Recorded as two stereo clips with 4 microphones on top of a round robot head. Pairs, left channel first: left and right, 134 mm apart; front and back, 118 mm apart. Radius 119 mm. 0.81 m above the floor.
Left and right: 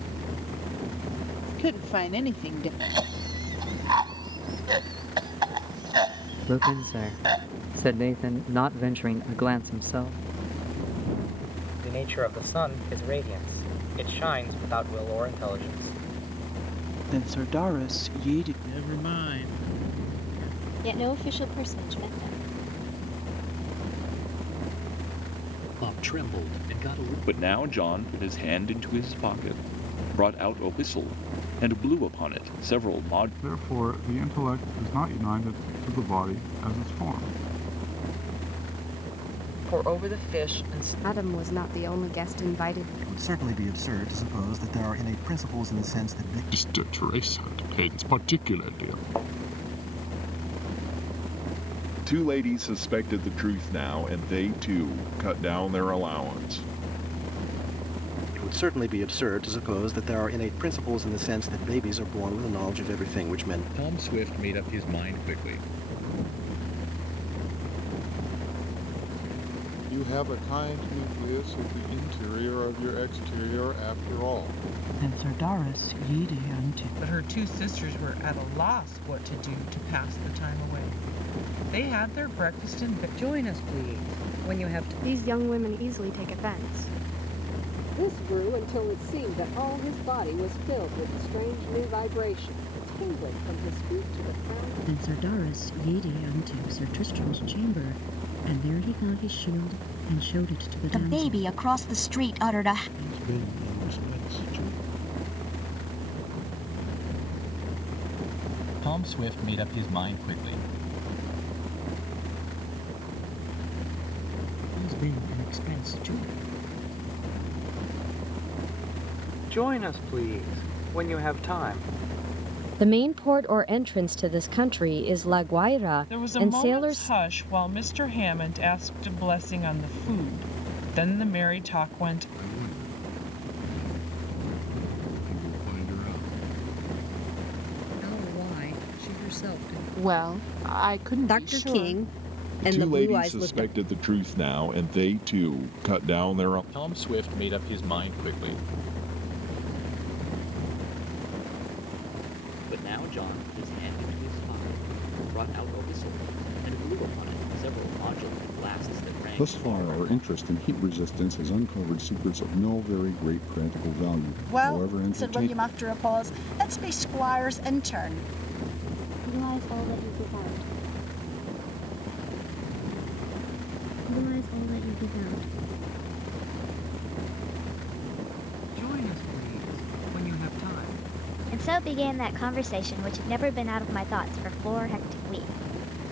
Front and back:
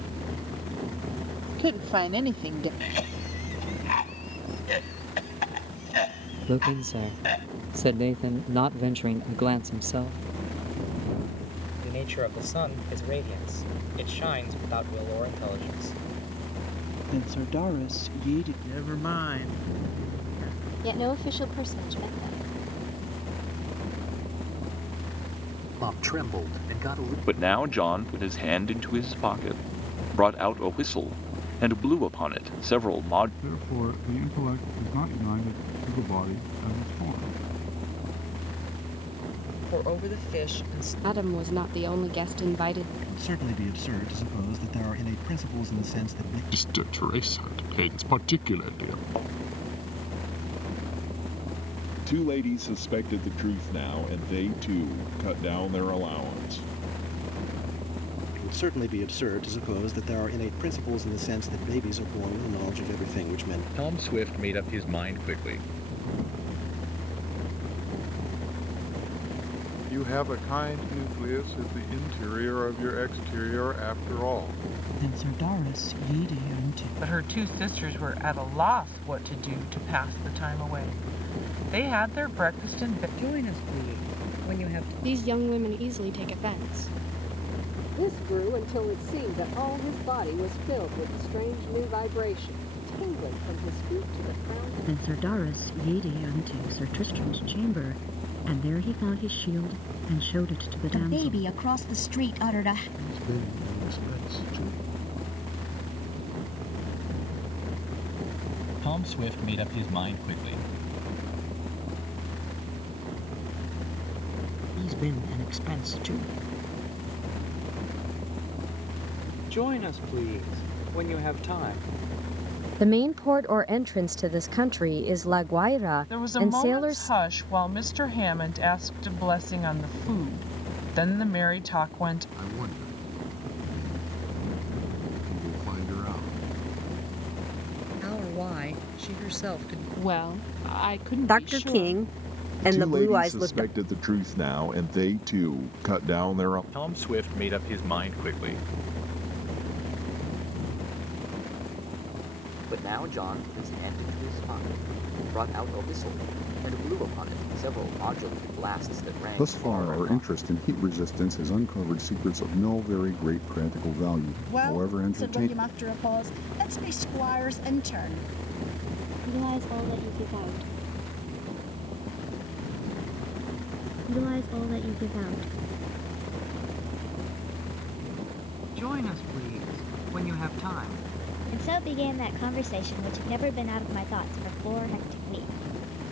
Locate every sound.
1.5 s a woman speaking: 135° left
2.8 s a cough: 35° right
6.5 s a man speaking: 165° right
11.8 s a man speaking: 15° left
17.1 s a woman speaking: straight ahead
18.6 s a woman speaking: 70° left
20.8 s a woman speaking: 50° left
25.8 s a man speaking: 120° left
27.3 s a man speaking: 80° left
33.4 s a man speaking: 5° right
39.7 s a woman speaking: 10° right
41.0 s a woman speaking: 150° left
43.0 s a man speaking: 25° right
46.5 s a man speaking: 45° left
49.1 s a thud: 20° left
52.0 s a man speaking: 5° right
58.4 s a man speaking: 10° right
63.8 s a man speaking: 80° left
69.9 s a man speaking: 70° left
75.0 s a woman speaking: 10° left
77.0 s a woman speaking: 105° left
83.2 s a man speaking: straight ahead
85.0 s a woman speaking: 160° right
87.9 s a woman speaking: 45° left
94.9 s a woman speaking: 80° left
100.9 s a woman speaking: straight ahead
103.0 s a man speaking: 50° left
108.8 s a man speaking: 35° left
114.8 s a man speaking: 95° left
119.5 s a man speaking: 10° left
122.8 s a woman speaking: 130° right
126.1 s a woman speaking: 55° left
132.4 s a man speaking: 120° left
138.0 s a woman speaking: 95° left
139.9 s a woman speaking: 30° right
141.3 s a woman speaking: 110° left
142.6 s a man speaking: 125° right
146.7 s a man speaking: 65° left
152.7 s a man speaking: 120° left
159.4 s a man speaking: 65° left
164.5 s a woman speaking: straight ahead
169.3 s a woman speaking: 150° left
174.1 s a woman speaking: 100° left
178.8 s a man speaking: 100° left
181.5 s a woman speaking: straight ahead